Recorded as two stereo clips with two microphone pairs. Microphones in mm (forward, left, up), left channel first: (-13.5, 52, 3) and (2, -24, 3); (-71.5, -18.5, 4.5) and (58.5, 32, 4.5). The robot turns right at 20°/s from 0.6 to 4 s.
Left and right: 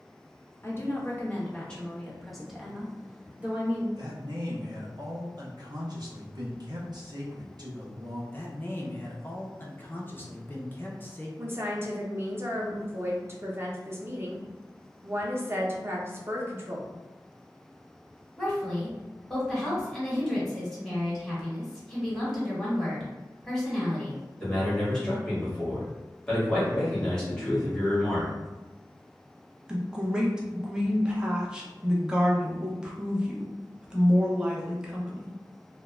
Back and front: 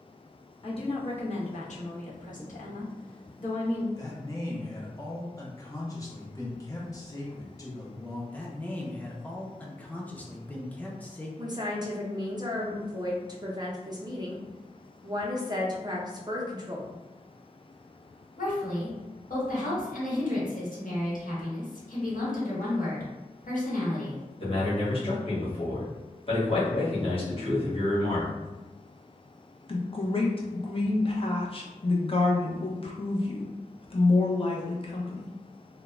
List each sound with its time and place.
0.6 s a woman speaking: 155° left, 0.8 m; by 3.9 s 140° right, 0.8 m
4.0 s a man speaking: 100° right, 0.8 m; by 8.2 s 95° right, 0.8 m
8.3 s a man speaking: 130° left, 0.5 m
11.4 s a woman speaking: 30° right, 0.5 m
18.4 s a woman speaking: 170° right, 1.3 m
24.4 s a man speaking: straight behind, 1.3 m
29.7 s a woman speaking: 155° right, 0.5 m